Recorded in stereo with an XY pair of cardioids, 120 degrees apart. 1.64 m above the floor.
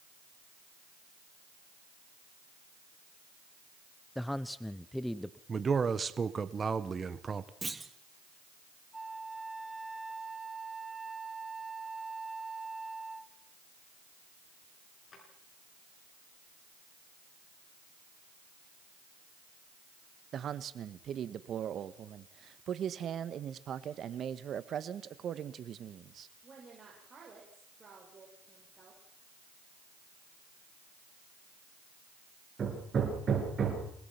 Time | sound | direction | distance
4.2 | a man speaking | 5° left | 0.9 m
5.5 | a man speaking | 25° right | 1.5 m
7.6 | a clunk | 15° right | 1.8 m
8.9 | a flute | 10° right | 1.9 m
15.1 | a drawer | 30° left | 8.5 m
20.3 | a man speaking | 50° right | 1.5 m
26.4 | a woman speaking | 30° right | 6.5 m
32.6 | hammering | 35° right | 7 m